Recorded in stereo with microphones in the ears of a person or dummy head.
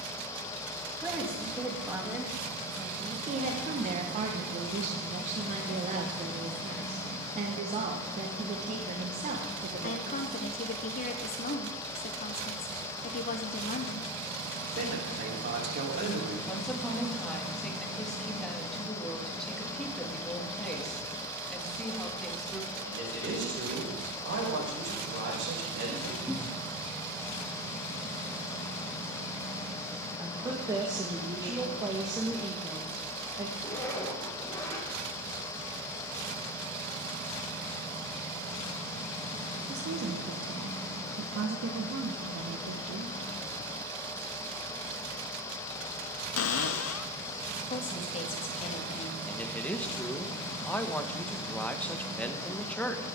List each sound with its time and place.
1.0 s a woman speaking: 5° right (ahead or behind), 2.5 m
3.3 s a woman speaking: 40° right (ahead or behind), 1.4 m
9.8 s a woman speaking: 45° left (ahead or behind), 0.9 m
14.8 s a man speaking: 55° right (ahead or behind), 3.5 m
16.5 s a woman speaking: centre (ahead or behind), 2.5 m
22.8 s a man speaking: 60° right (ahead or behind), 6 m
26.3 s a cupboard door: 5° right (ahead or behind), 1.5 m
30.2 s a woman speaking: 15° right (ahead or behind), 1.5 m
33.6 s a zipper: 15° left (ahead or behind), 1.9 m
39.7 s a woman speaking: 75° right (ahead or behind), 1.2 m
46.4 s a cupboard door: 75° left (ahead or behind), 0.7 m
47.7 s a woman speaking: 30° left (ahead or behind), 1.8 m
49.2 s a man speaking: 10° left (ahead or behind), 1.0 m